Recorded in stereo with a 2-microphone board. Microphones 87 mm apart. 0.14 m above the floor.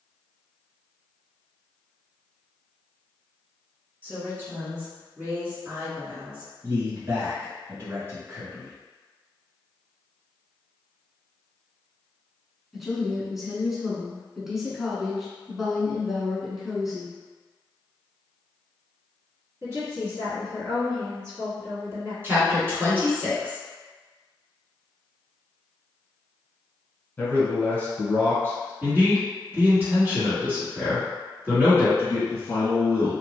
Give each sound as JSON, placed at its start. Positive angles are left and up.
{"t": 4.0, "sound": "a woman speaking", "side_deg": -20, "distance_m": 1.7}
{"t": 6.6, "sound": "a man speaking", "side_deg": -25, "distance_m": 1.5}
{"t": 12.7, "sound": "a woman speaking", "side_deg": -5, "distance_m": 1.1}
{"t": 19.6, "sound": "a woman speaking", "side_deg": -35, "distance_m": 2.0}
{"t": 22.2, "sound": "a woman speaking", "side_deg": -25, "distance_m": 1.5}
{"t": 27.2, "sound": "a man speaking", "side_deg": 25, "distance_m": 1.2}
{"t": 28.8, "sound": "a man speaking", "side_deg": -25, "distance_m": 1.9}
{"t": 32.0, "sound": "a man speaking", "side_deg": 30, "distance_m": 1.7}